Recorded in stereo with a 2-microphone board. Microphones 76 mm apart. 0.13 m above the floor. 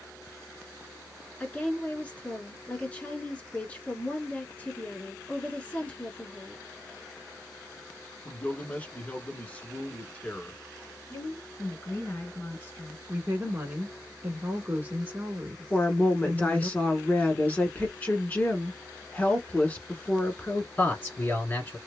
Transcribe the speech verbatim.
A gangway was thrown, like a Chinese bridge, from one deck to the other, over the center of the hold. When Gilgamesh beheld them, he swooned with terror. Him and the green-eyed monster. We pay the money, and it all goes in salaries. For a moment I saw red as I pictured Jim, helpless before a pro. Thoughts we all naturally.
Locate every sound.
1.4 s a woman speaking: 20° left (ahead or behind), 1.3 m
8.2 s a man speaking: 20° left (ahead or behind), 1.1 m
11.1 s a woman speaking: 25° left (ahead or behind), 2 m
13.1 s a woman speaking: 25° right (ahead or behind), 1.3 m
15.7 s a woman speaking: 20° left (ahead or behind), 1.2 m
20.8 s a man speaking: 25° left (ahead or behind), 1.9 m